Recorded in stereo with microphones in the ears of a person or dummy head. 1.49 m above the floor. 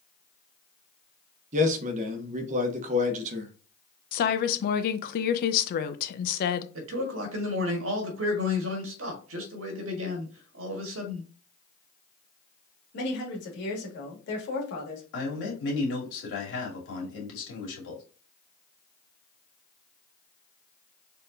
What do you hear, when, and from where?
1.5 s a man speaking: 45° right (ahead or behind), 0.9 m
4.1 s a woman speaking: 55° left (ahead or behind), 0.7 m
6.8 s a man speaking: 85° right, 1.5 m
12.9 s a woman speaking: 65° left (ahead or behind), 1.9 m
15.1 s a man speaking: 75° left (ahead or behind), 2.5 m